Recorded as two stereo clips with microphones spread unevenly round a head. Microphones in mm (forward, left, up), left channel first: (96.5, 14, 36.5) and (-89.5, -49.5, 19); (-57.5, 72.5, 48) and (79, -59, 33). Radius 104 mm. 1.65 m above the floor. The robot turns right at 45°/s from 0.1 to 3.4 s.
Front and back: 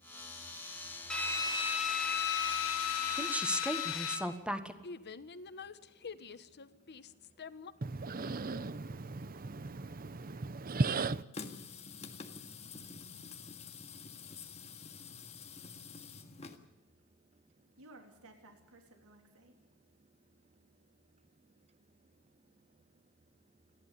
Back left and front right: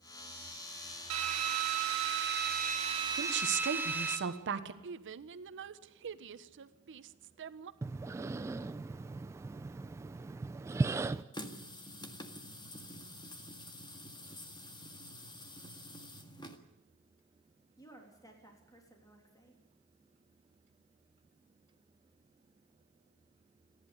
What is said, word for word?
Then she straightened herself back and... Even in the most hideous of beasts, there must... You are a steadfast person, Roxane.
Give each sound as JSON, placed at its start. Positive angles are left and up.
{"t": 1.1, "sound": "a drill", "azimuth_deg": -65, "distance_m": 3.0}
{"t": 3.2, "sound": "a woman speaking", "azimuth_deg": -85, "distance_m": 1.5}
{"t": 4.8, "sound": "a woman speaking", "azimuth_deg": -15, "distance_m": 1.3}
{"t": 7.8, "sound": "breathing", "azimuth_deg": -120, "distance_m": 0.6}
{"t": 11.3, "sound": "a running tap", "azimuth_deg": 75, "distance_m": 1.6}
{"t": 17.8, "sound": "a woman speaking", "azimuth_deg": -150, "distance_m": 3.5}